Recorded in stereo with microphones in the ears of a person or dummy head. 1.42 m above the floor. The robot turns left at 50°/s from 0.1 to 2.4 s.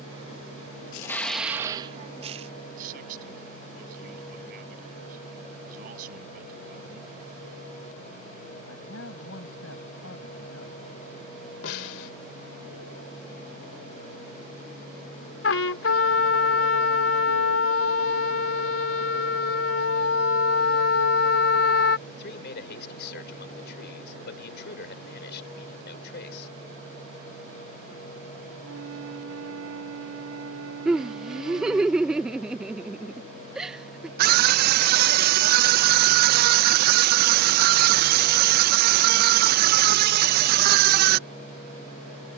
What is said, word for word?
Sexton was the Alpha Abacus. He's also invented by Wolf. But now one step further to go. The three made a hasty search among the trees, but the intruder had vanished, leaving no trace.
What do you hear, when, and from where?
1.0 s dishes clattering: 25° left; by 2.0 s 25° right
2.7 s a man speaking: 45° right (ahead or behind)
8.7 s a man speaking: 80° left
11.6 s a snare drum: 80° left
15.4 s a trumpet: 75° left (ahead or behind)
22.1 s a man speaking: 65° left (ahead or behind)
28.6 s a flute: 80° right
30.9 s laughter: 5° left (ahead or behind)
34.2 s a scream: 55° right (ahead or behind)